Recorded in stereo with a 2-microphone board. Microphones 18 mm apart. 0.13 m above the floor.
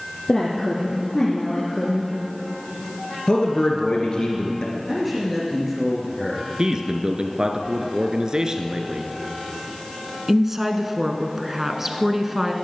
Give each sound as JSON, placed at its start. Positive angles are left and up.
{"t": 0.3, "sound": "a woman speaking", "side_deg": 20, "distance_m": 3.0}
{"t": 3.3, "sound": "a man speaking", "side_deg": 45, "distance_m": 2.0}
{"t": 4.8, "sound": "a man speaking", "side_deg": -5, "distance_m": 2.5}
{"t": 6.6, "sound": "a man speaking", "side_deg": -35, "distance_m": 1.5}
{"t": 10.3, "sound": "a woman speaking", "side_deg": -20, "distance_m": 1.2}